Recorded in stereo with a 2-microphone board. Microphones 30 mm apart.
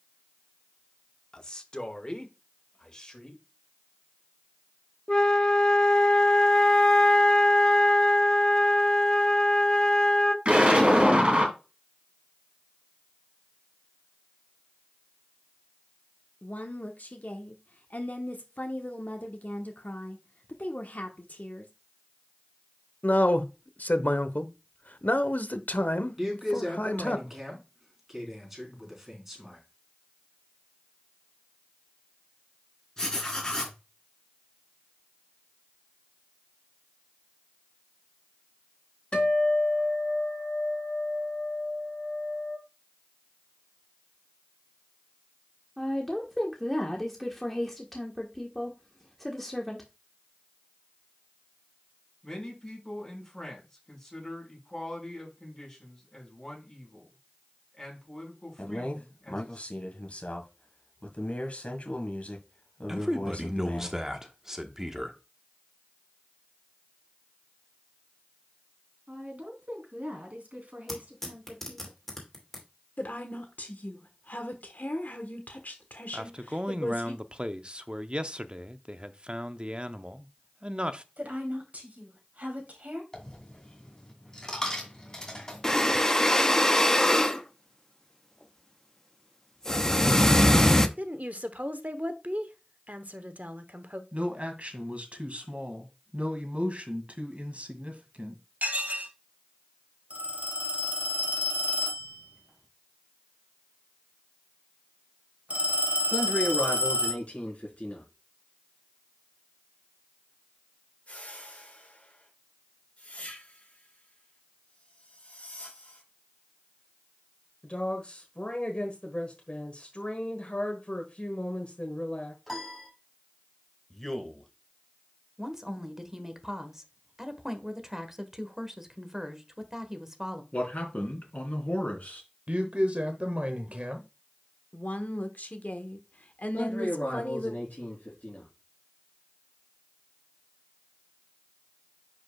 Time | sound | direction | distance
1.3 | a man speaking | 30° left (ahead or behind) | 1.0 m
5.1 | a flute | 25° left (ahead or behind) | 0.7 m
10.4 | an explosion | 45° right (ahead or behind) | 3 m
16.4 | a woman speaking | 70° left (ahead or behind) | 1.1 m
23.0 | a man speaking | 75° left (ahead or behind) | 0.9 m
26.2 | a man speaking | 15° right (ahead or behind) | 3.5 m
33.0 | writing | 25° left (ahead or behind) | 4.5 m
39.1 | a guitar | 40° left (ahead or behind) | 5 m
45.8 | a woman speaking | 5° left (ahead or behind) | 1.2 m
52.2 | a man speaking | 20° left (ahead or behind) | 4.5 m
58.6 | a man speaking | 50° left (ahead or behind) | 1.5 m
62.9 | a man speaking | 20° right (ahead or behind) | 1.1 m
69.1 | a woman speaking | 60° right (ahead or behind) | 3 m
70.9 | tearing paper | 5° left (ahead or behind) | 2.5 m
73.0 | a woman speaking | 80° left | 1.1 m
76.1 | a man speaking | 35° right (ahead or behind) | 0.6 m
81.2 | a woman speaking | 70° right (ahead or behind) | 2.5 m
83.1 | a dropped coin | 25° left (ahead or behind) | 2.5 m
85.6 | breathing | 20° left (ahead or behind) | 0.7 m
91.0 | a woman speaking | 65° right (ahead or behind) | 0.9 m
94.1 | a man speaking | 50° right (ahead or behind) | 1.8 m
98.6 | dishes clattering | 65° right (ahead or behind) | 1.3 m
100.1 | a phone ringing | 60° right (ahead or behind) | 3.5 m
106.1 | a man speaking | 50° left (ahead or behind) | 4 m
111.1 | a whoosh | 50° left (ahead or behind) | 3 m
117.6 | a woman speaking | 40° left (ahead or behind) | 1.3 m
122.5 | a piano | 5° left (ahead or behind) | 4.5 m
123.9 | a man speaking | 10° left (ahead or behind) | 1.6 m
125.4 | a woman speaking | 10° right (ahead or behind) | 1.2 m
130.5 | a man speaking | 55° left (ahead or behind) | 3 m
132.5 | a man speaking | 50° right (ahead or behind) | 0.8 m
134.7 | a woman speaking | 65° left (ahead or behind) | 1.0 m
136.5 | a man speaking | 65° left (ahead or behind) | 3 m